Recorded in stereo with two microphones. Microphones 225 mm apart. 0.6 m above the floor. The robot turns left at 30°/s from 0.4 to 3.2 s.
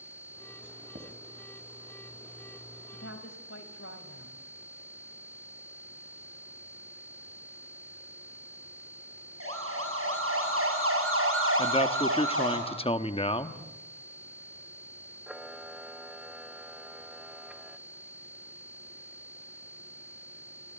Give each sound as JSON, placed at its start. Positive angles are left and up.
{"t": 0.6, "sound": "writing", "side_deg": -55, "distance_m": 2.0}
{"t": 2.9, "sound": "a woman speaking", "side_deg": 80, "distance_m": 2.5}
{"t": 9.4, "sound": "a siren", "side_deg": -80, "distance_m": 7.0}
{"t": 11.6, "sound": "a man speaking", "side_deg": 25, "distance_m": 0.9}
{"t": 15.3, "sound": "a camera shutter", "side_deg": -5, "distance_m": 1.1}